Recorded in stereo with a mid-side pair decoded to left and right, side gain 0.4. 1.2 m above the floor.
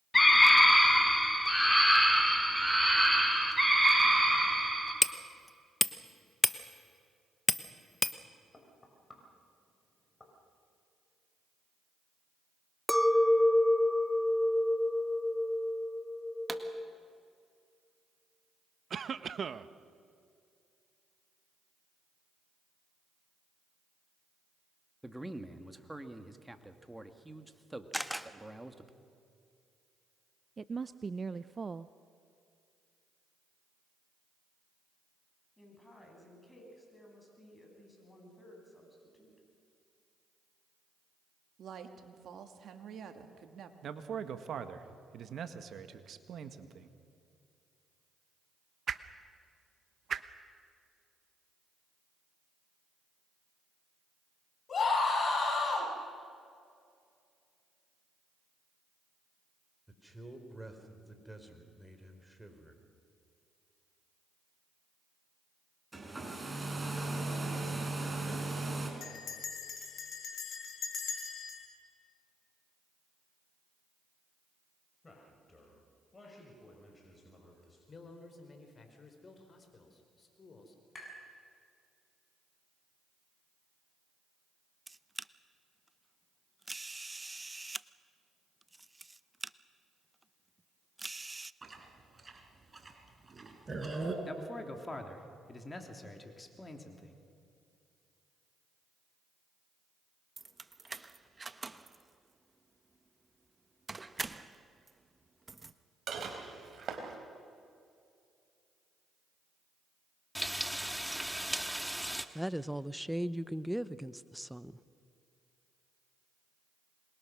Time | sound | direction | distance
0.1 | a scream | 25° left | 3 m
5.0 | hammering | 20° left | 1.0 m
8.5 | knocking | 25° left | 5.5 m
12.9 | a clink | 5° left | 0.5 m
16.5 | a pop | 25° right | 1.8 m
18.9 | a cough | 50° right | 1.0 m
25.0 | a man speaking | 5° right | 2.0 m
27.9 | a camera shutter | 5° left | 1.1 m
30.6 | a woman speaking | 30° right | 0.6 m
35.6 | a woman speaking | 15° left | 9 m
41.6 | a woman speaking | 65° right | 2.5 m
43.8 | a man speaking | 65° right | 1.8 m
48.9 | a whoosh | 50° right | 1.0 m
54.7 | a scream | 50° left | 8 m
59.9 | a man speaking | 5° right | 4 m
65.9 | a hair dryer | 20° right | 5.5 m
69.0 | a bell | 65° left | 4 m
75.0 | a man speaking | 35° left | 5 m
77.9 | a man speaking | 45° left | 4.5 m
81.0 | tapping | 40° left | 7 m
84.9 | a camera shutter | 15° right | 0.5 m
91.6 | chewing | 25° right | 4 m
94.2 | a man speaking | 30° left | 3.5 m
100.4 | keys jangling | 25° right | 1.1 m
106.1 | dishes clattering | 50° right | 4.5 m
110.3 | frying | straight ahead | 1.4 m
112.3 | a woman speaking | straight ahead | 0.8 m